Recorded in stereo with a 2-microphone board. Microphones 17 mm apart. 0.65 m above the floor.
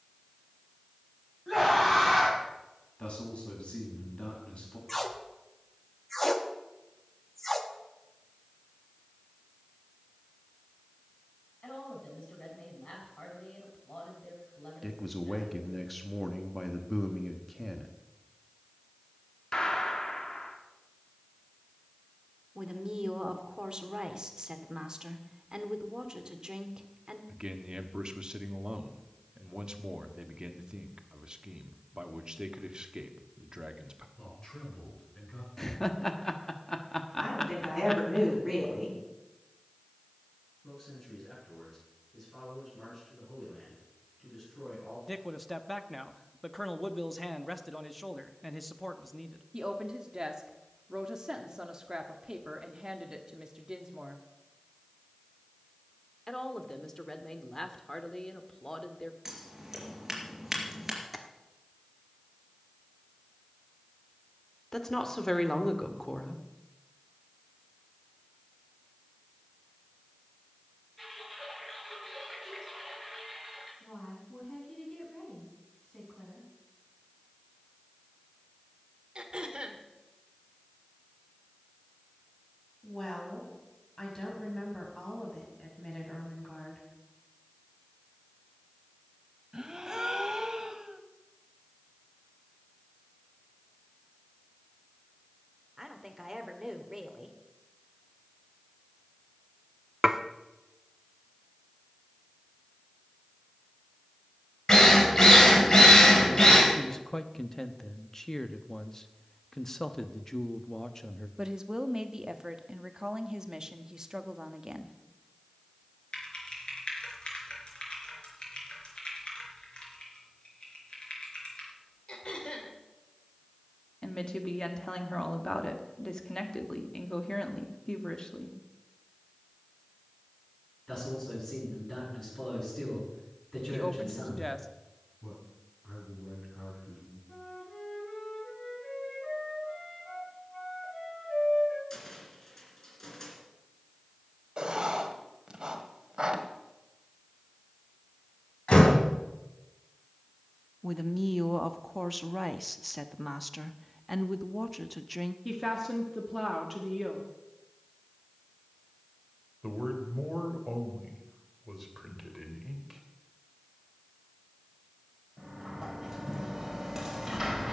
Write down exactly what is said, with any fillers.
Thus also sin and darkness follow. Dick was awakened next morning by the booming of cannon. "With a meal of coarse rice," said the master, "and with water to drink, and—" Again the Empress was sitting alone, and once more they began to think of a scheme by which they could escape the dragon's power. All trembled and got I don't think I ever knew, really. Most centuries afterwards, his followers marched to the Holy Land to destroy all... Dick would have stepped back now, but Colonel Woodville's hand rested on his shoulder, and his support was needed. He opened his desk, wrote a sentence on a scrap of paper, and handed it to Mister Dinsmore. At all of them, Mister Redmayne laughed heartily and applauded their... That's not so very long ago, Cora. "Why, what have you to get ready?" said Clara. "Well, I don't remember all of it," admitted Ermengarde. I don't think I ever knew, really. He was quite content then, cheered at once, consulted the jeweled watch on her. But his will made the effort, and recalling his mission, he struggled on again. And Mitchie began telling her all about it, disconnectedly, incoherently, feverishly. Thus also sin and darkness follow still, the church he opened and sun. His desk. What? I will write out his... "With a meal of coarse rice," said the master, "and with water to drink." He fastened the plough to the yoke. The word "more" only was printed in ink.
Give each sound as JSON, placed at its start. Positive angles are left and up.
{"t": 1.5, "sound": "a scream", "side_deg": 5, "distance_m": 5.0}
{"t": 3.0, "sound": "a man speaking", "side_deg": 80, "distance_m": 4.5}
{"t": 4.9, "sound": "tape being pulled", "side_deg": 10, "distance_m": 1.1}
{"t": 11.6, "sound": "a woman speaking", "side_deg": 75, "distance_m": 5.0}
{"t": 14.8, "sound": "a man speaking", "side_deg": 0, "distance_m": 1.1}
{"t": 19.5, "sound": "a gunshot", "side_deg": 45, "distance_m": 1.7}
{"t": 22.6, "sound": "a woman speaking", "side_deg": -45, "distance_m": 1.6}
{"t": 27.3, "sound": "a man speaking", "side_deg": -50, "distance_m": 1.2}
{"t": 34.2, "sound": "a man speaking", "side_deg": 45, "distance_m": 6.5}
{"t": 35.6, "sound": "laughter", "side_deg": 20, "distance_m": 1.2}
{"t": 37.2, "sound": "a woman speaking", "side_deg": -5, "distance_m": 6.5}
{"t": 40.6, "sound": "a man speaking", "side_deg": 15, "distance_m": 8.0}
{"t": 45.1, "sound": "a man speaking", "side_deg": 0, "distance_m": 0.7}
{"t": 49.5, "sound": "a woman speaking", "side_deg": -35, "distance_m": 1.2}
{"t": 56.3, "sound": "a woman speaking", "side_deg": 20, "distance_m": 1.4}
{"t": 59.2, "sound": "scissors", "side_deg": -15, "distance_m": 3.5}
{"t": 61.1, "sound": "tapping", "side_deg": 0, "distance_m": 1.4}
{"t": 64.7, "sound": "a woman speaking", "side_deg": 25, "distance_m": 1.5}
{"t": 71.0, "sound": "typing on a keyboard", "side_deg": 5, "distance_m": 7.0}
{"t": 73.8, "sound": "a woman speaking", "side_deg": 45, "distance_m": 6.0}
{"t": 79.2, "sound": "throat clearing", "side_deg": -65, "distance_m": 1.5}
{"t": 82.8, "sound": "a woman speaking", "side_deg": 30, "distance_m": 4.5}
{"t": 89.5, "sound": "a gasp", "side_deg": -30, "distance_m": 1.2}
{"t": 95.8, "sound": "a woman speaking", "side_deg": -20, "distance_m": 1.7}
{"t": 100.0, "sound": "dishes clattering", "side_deg": -25, "distance_m": 0.8}
{"t": 104.7, "sound": "a drill", "side_deg": 35, "distance_m": 3.5}
{"t": 106.7, "sound": "a man speaking", "side_deg": 20, "distance_m": 0.9}
{"t": 111.4, "sound": "a woman speaking", "side_deg": -40, "distance_m": 1.0}
{"t": 116.1, "sound": "typing on a keyboard", "side_deg": 60, "distance_m": 4.5}
{"t": 122.1, "sound": "throat clearing", "side_deg": 60, "distance_m": 2.5}
{"t": 124.0, "sound": "a woman speaking", "side_deg": 40, "distance_m": 1.5}
{"t": 130.9, "sound": "a man speaking", "side_deg": 30, "distance_m": 8.0}
{"t": 133.7, "sound": "a woman speaking", "side_deg": 10, "distance_m": 1.0}
{"t": 135.2, "sound": "a man speaking", "side_deg": 10, "distance_m": 4.5}
{"t": 137.3, "sound": "a flute", "side_deg": 15, "distance_m": 6.5}
{"t": 141.9, "sound": "a cupboard door", "side_deg": 30, "distance_m": 3.0}
{"t": 144.6, "sound": "writing", "side_deg": -50, "distance_m": 1.4}
{"t": 148.7, "sound": "a door slam", "side_deg": 75, "distance_m": 3.5}
{"t": 150.8, "sound": "a woman speaking", "side_deg": 0, "distance_m": 0.6}
{"t": 155.4, "sound": "a woman speaking", "side_deg": 5, "distance_m": 1.5}
{"t": 159.6, "sound": "a man speaking", "side_deg": 0, "distance_m": 2.5}
{"t": 165.4, "sound": "a sliding door", "side_deg": -15, "distance_m": 3.0}